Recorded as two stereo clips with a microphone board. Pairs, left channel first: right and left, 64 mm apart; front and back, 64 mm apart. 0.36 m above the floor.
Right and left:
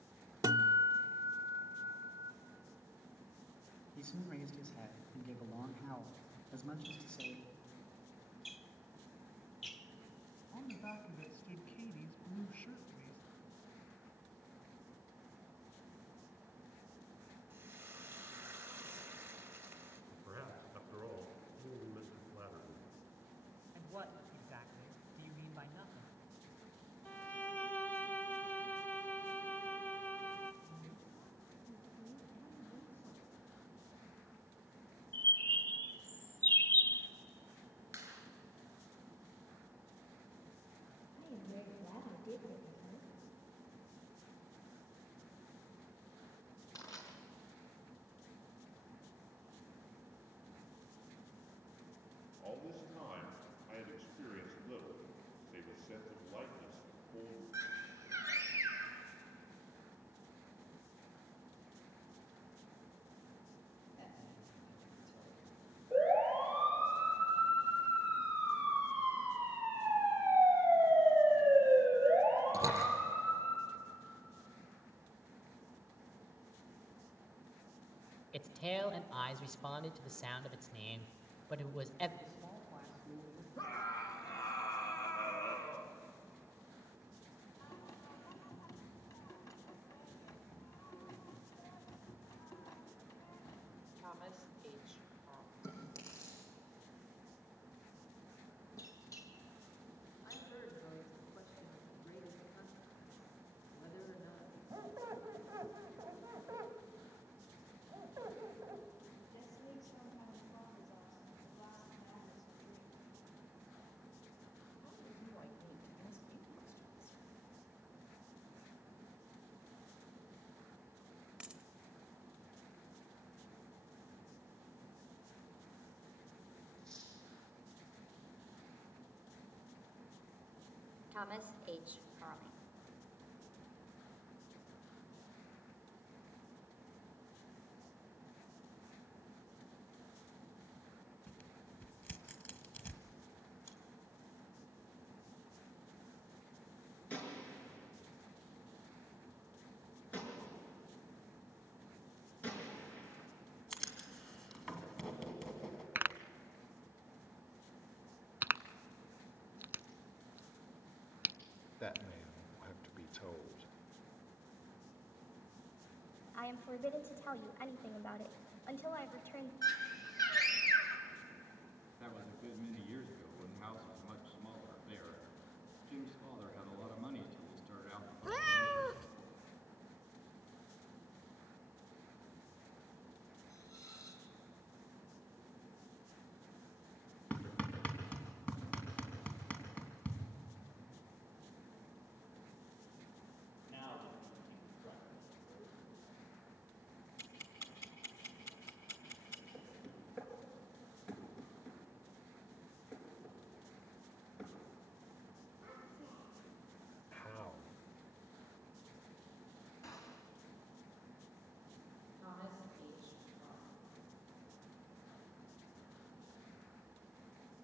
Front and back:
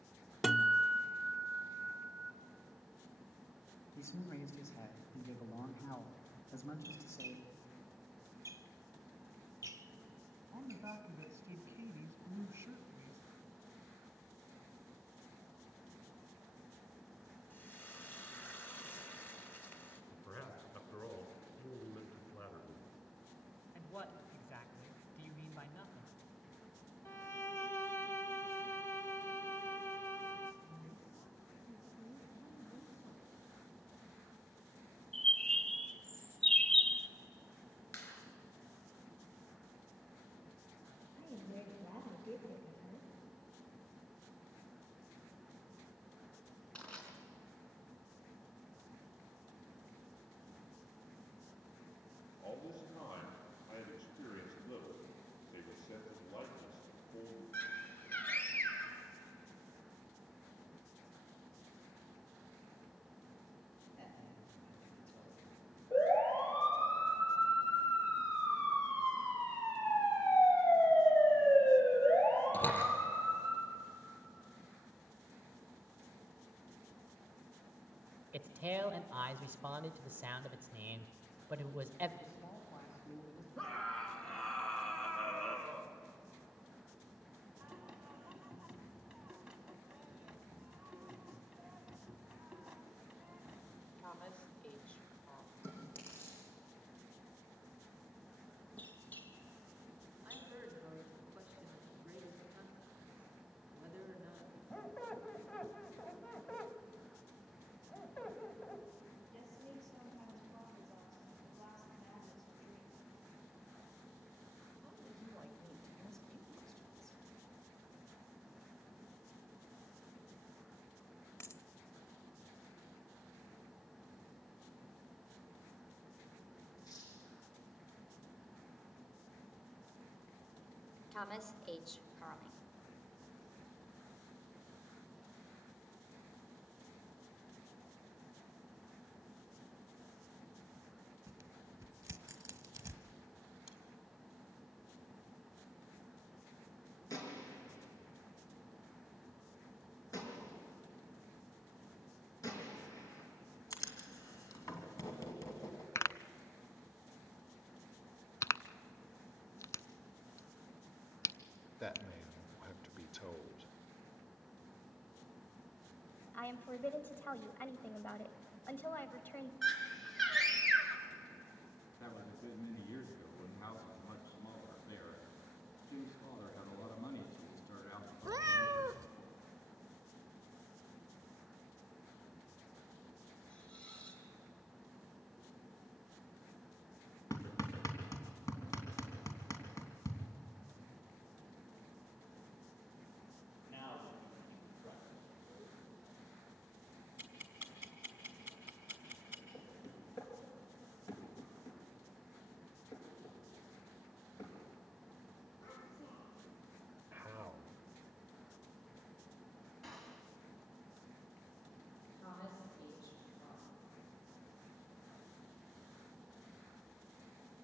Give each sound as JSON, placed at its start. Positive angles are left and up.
{"t": 0.4, "sound": "a guitar", "azimuth_deg": 95, "distance_m": 0.5}
{"t": 4.0, "sound": "a man speaking", "azimuth_deg": -20, "distance_m": 2.0}
{"t": 6.8, "sound": "a squeak", "azimuth_deg": -175, "distance_m": 0.8}
{"t": 10.5, "sound": "a woman speaking", "azimuth_deg": -145, "distance_m": 1.8}
{"t": 17.5, "sound": "frying", "azimuth_deg": 45, "distance_m": 1.7}
{"t": 20.1, "sound": "a man speaking", "azimuth_deg": 40, "distance_m": 3.0}
{"t": 23.7, "sound": "a man speaking", "azimuth_deg": 45, "distance_m": 1.9}
{"t": 27.1, "sound": "a violin", "azimuth_deg": -35, "distance_m": 0.9}
{"t": 30.6, "sound": "a woman speaking", "azimuth_deg": -35, "distance_m": 2.5}
{"t": 35.1, "sound": "a bird", "azimuth_deg": -75, "distance_m": 0.7}
{"t": 37.9, "sound": "a clap", "azimuth_deg": 45, "distance_m": 4.5}
{"t": 41.2, "sound": "a woman speaking", "azimuth_deg": -65, "distance_m": 6.5}
{"t": 46.8, "sound": "crushing", "azimuth_deg": -70, "distance_m": 4.5}
{"t": 52.4, "sound": "a man speaking", "azimuth_deg": 5, "distance_m": 6.0}
{"t": 57.5, "sound": "a scream", "azimuth_deg": 50, "distance_m": 5.5}
{"t": 64.0, "sound": "a man speaking", "azimuth_deg": -70, "distance_m": 9.5}
{"t": 65.9, "sound": "a siren", "azimuth_deg": 5, "distance_m": 9.0}
{"t": 72.5, "sound": "a door slam", "azimuth_deg": 55, "distance_m": 5.5}
{"t": 78.3, "sound": "a man speaking", "azimuth_deg": -165, "distance_m": 1.1}
{"t": 82.2, "sound": "a man speaking", "azimuth_deg": 5, "distance_m": 2.5}
{"t": 83.6, "sound": "a scream", "azimuth_deg": -80, "distance_m": 3.5}
{"t": 87.6, "sound": "singing", "azimuth_deg": -105, "distance_m": 1.8}
{"t": 94.0, "sound": "a woman speaking", "azimuth_deg": 25, "distance_m": 1.0}
{"t": 95.6, "sound": "chewing", "azimuth_deg": -55, "distance_m": 7.5}
{"t": 98.8, "sound": "a squeak", "azimuth_deg": -65, "distance_m": 1.5}
{"t": 100.2, "sound": "a woman speaking", "azimuth_deg": -115, "distance_m": 2.0}
{"t": 104.7, "sound": "a squeak", "azimuth_deg": 65, "distance_m": 1.4}
{"t": 109.3, "sound": "a woman speaking", "azimuth_deg": -85, "distance_m": 8.5}
{"t": 114.8, "sound": "a woman speaking", "azimuth_deg": -75, "distance_m": 1.9}
{"t": 121.4, "sound": "a dropped coin", "azimuth_deg": 20, "distance_m": 0.7}
{"t": 126.8, "sound": "cutlery clinking", "azimuth_deg": -10, "distance_m": 8.5}
{"t": 131.1, "sound": "a woman speaking", "azimuth_deg": 75, "distance_m": 0.8}
{"t": 141.3, "sound": "tearing paper", "azimuth_deg": -145, "distance_m": 1.3}
{"t": 143.7, "sound": "chewing", "azimuth_deg": -110, "distance_m": 2.0}
{"t": 147.1, "sound": "a gunshot", "azimuth_deg": -25, "distance_m": 5.5}
{"t": 153.7, "sound": "writing", "azimuth_deg": -10, "distance_m": 3.0}
{"t": 155.9, "sound": "a pop", "azimuth_deg": 35, "distance_m": 0.5}
{"t": 161.8, "sound": "a man speaking", "azimuth_deg": -100, "distance_m": 0.8}
{"t": 166.3, "sound": "a woman speaking", "azimuth_deg": -50, "distance_m": 1.6}
{"t": 169.6, "sound": "a scream", "azimuth_deg": -90, "distance_m": 4.0}
{"t": 172.0, "sound": "a man speaking", "azimuth_deg": 15, "distance_m": 2.5}
{"t": 178.2, "sound": "a cat meowing", "azimuth_deg": 180, "distance_m": 0.6}
{"t": 183.5, "sound": "a hiss", "azimuth_deg": -70, "distance_m": 3.5}
{"t": 187.3, "sound": "hammering", "azimuth_deg": -25, "distance_m": 3.0}
{"t": 193.7, "sound": "a man speaking", "azimuth_deg": -50, "distance_m": 8.0}
{"t": 197.2, "sound": "ticking", "azimuth_deg": -125, "distance_m": 2.5}
{"t": 199.5, "sound": "knocking", "azimuth_deg": -10, "distance_m": 4.5}
{"t": 205.6, "sound": "a child speaking", "azimuth_deg": 5, "distance_m": 7.5}
{"t": 207.1, "sound": "a man speaking", "azimuth_deg": -140, "distance_m": 1.1}
{"t": 209.8, "sound": "a gunshot", "azimuth_deg": -85, "distance_m": 3.0}
{"t": 212.2, "sound": "a woman speaking", "azimuth_deg": 15, "distance_m": 5.5}